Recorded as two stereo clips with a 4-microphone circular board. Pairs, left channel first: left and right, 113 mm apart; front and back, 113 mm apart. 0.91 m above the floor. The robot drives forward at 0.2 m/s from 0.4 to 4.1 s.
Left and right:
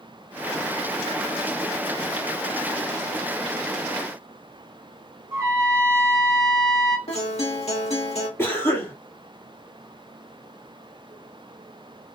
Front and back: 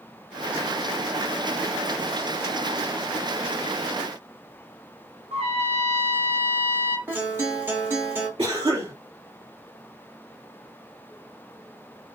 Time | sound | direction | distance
5.3 | a trumpet | 155° right | 0.8 m
7.1 | a guitar | 110° left | 1.4 m
8.4 | a cough | 155° left | 2.5 m